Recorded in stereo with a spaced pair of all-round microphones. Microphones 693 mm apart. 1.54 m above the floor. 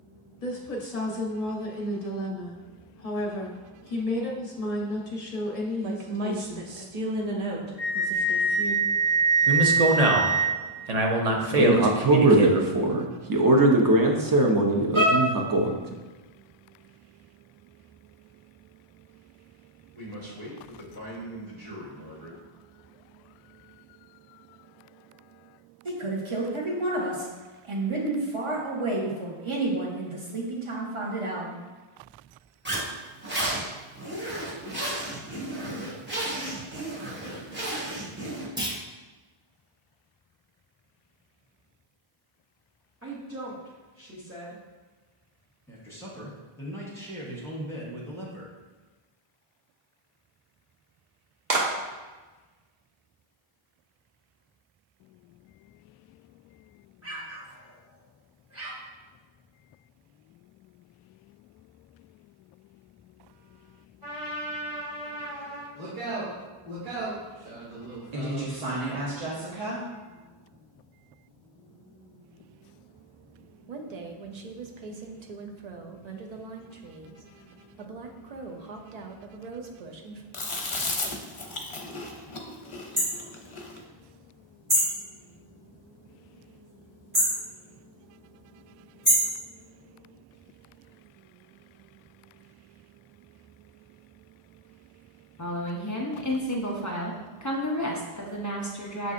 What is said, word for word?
This put Sazin rather in a dilemma. However, he made up his mind not to show any like mice that steal in and out, as if they feared. We must go now, and I will not fail in to October, communicate. Therefore, he ordered the grand ceremony of Nihakonte. We must wait for the finding of the jury, Margaret. They could have killed every one of us and ridden far away before anyone in the sleepy town found it out. I don't, she said. After supper, the knight shared his own bed with the leper. Look out! Look out! Shouted the little fellow. And did you sign it? Asked Jessica. One day, when she was pacing to and fro under the lime trees, a black crow hopped out of a rose bush and... Following him, in single file, come the rest of the master dragon.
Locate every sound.
0.4 s a woman speaking: 60° left (ahead or behind), 0.7 m
5.8 s a woman speaking: 65° right (ahead or behind), 0.7 m
7.8 s a flute: centre (ahead or behind), 1.6 m
9.5 s a man speaking: 65° right (ahead or behind), 0.8 m
11.5 s a man speaking: 35° right (ahead or behind), 0.5 m
14.9 s a violin: 45° right (ahead or behind), 0.9 m
19.9 s a man speaking: 65° right (ahead or behind), 1.8 m
25.9 s a woman speaking: 45° right (ahead or behind), 1.0 m
32.6 s a zipper: 15° right (ahead or behind), 0.9 m
38.6 s a clunk: 5° right (ahead or behind), 0.6 m
43.0 s a woman speaking: 20° right (ahead or behind), 0.8 m
45.7 s a man speaking: 5° left (ahead or behind), 0.9 m
51.5 s a clap: 60° right (ahead or behind), 0.8 m
57.0 s an explosion: 20° right (ahead or behind), 0.7 m
64.0 s a trumpet: 75° right (ahead or behind), 1.7 m
65.8 s a man speaking: 50° right (ahead or behind), 1.4 m
68.1 s a woman speaking: 70° right (ahead or behind), 1.0 m
73.7 s a woman speaking: 70° right (ahead or behind), 0.7 m
80.3 s chewing: 50° left (ahead or behind), 0.5 m
83.0 s hammering: 45° right (ahead or behind), 1.5 m
95.4 s a woman speaking: 25° left (ahead or behind), 0.8 m